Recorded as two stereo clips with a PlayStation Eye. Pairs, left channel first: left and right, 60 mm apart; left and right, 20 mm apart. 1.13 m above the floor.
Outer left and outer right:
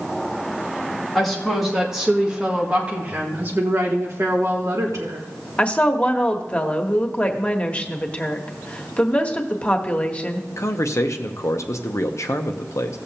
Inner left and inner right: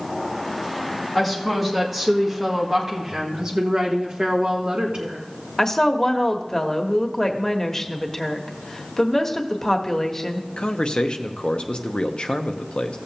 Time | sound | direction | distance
1.1 | a woman speaking | centre (ahead or behind) | 2.5 m
5.6 | a woman speaking | 20° left (ahead or behind) | 1.2 m
10.5 | a man speaking | 55° left (ahead or behind) | 0.9 m